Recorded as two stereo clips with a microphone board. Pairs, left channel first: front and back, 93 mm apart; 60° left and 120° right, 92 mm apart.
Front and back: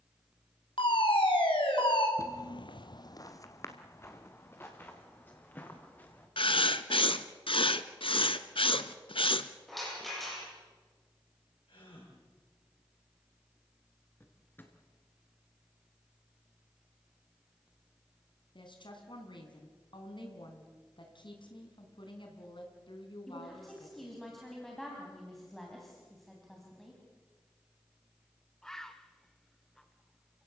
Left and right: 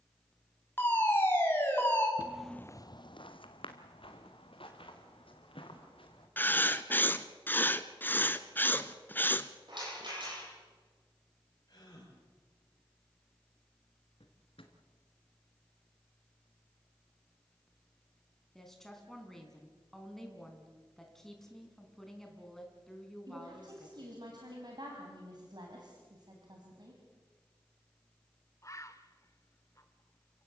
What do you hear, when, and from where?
0.8 s a fire alarm: 5° right, 5 m
2.2 s footsteps: 55° right, 0.9 m; by 6.3 s 70° left, 5.5 m
6.4 s writing: 10° right, 1.0 m
9.7 s a rattle: 90° right, 10 m
11.7 s a gasp: 15° left, 7.5 m
14.2 s a drawer: 70° left, 2.5 m
18.6 s a woman speaking: 25° right, 4 m
23.3 s a woman speaking: 90° right, 3.5 m
28.6 s a bird: 80° left, 1.4 m